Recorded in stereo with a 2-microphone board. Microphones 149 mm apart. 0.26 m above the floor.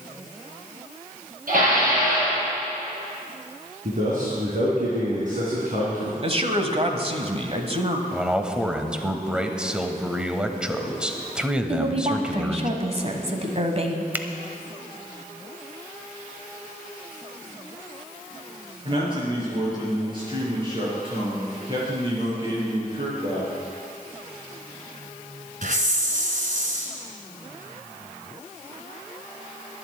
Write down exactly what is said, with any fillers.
Thus, without giving excessive time to... As sure as God sees me, I'd sooner... On all four ends were bright silvery electrodes, three of them circular... Very shortly, sir, said the Irving. Pronouncing these words in an extremely sharp tone, Captain Nemo gave me a curt laugh.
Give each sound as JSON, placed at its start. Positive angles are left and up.
{"t": 1.5, "sound": "dishes clattering", "side_deg": -65, "distance_m": 4.5}
{"t": 3.9, "sound": "a man speaking", "side_deg": -60, "distance_m": 3.0}
{"t": 6.2, "sound": "a man speaking", "side_deg": -40, "distance_m": 1.2}
{"t": 8.1, "sound": "a man speaking", "side_deg": -5, "distance_m": 1.1}
{"t": 11.7, "sound": "a woman speaking", "side_deg": -45, "distance_m": 1.5}
{"t": 14.1, "sound": "a finger snap", "side_deg": -15, "distance_m": 0.7}
{"t": 18.9, "sound": "a man speaking", "side_deg": -35, "distance_m": 6.0}
{"t": 25.6, "sound": "a hiss", "side_deg": -60, "distance_m": 1.6}